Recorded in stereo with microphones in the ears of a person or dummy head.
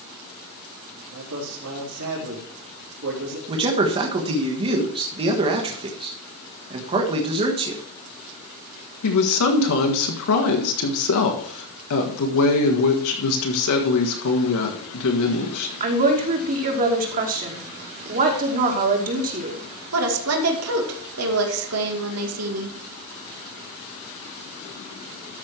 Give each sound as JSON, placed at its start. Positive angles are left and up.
{"t": 1.1, "sound": "a man speaking", "side_deg": -85, "distance_m": 3.5}
{"t": 3.5, "sound": "a man speaking", "side_deg": -30, "distance_m": 1.3}
{"t": 9.0, "sound": "a woman speaking", "side_deg": 80, "distance_m": 1.8}
{"t": 15.8, "sound": "a woman speaking", "side_deg": -45, "distance_m": 2.5}
{"t": 19.9, "sound": "a woman speaking", "side_deg": -85, "distance_m": 2.0}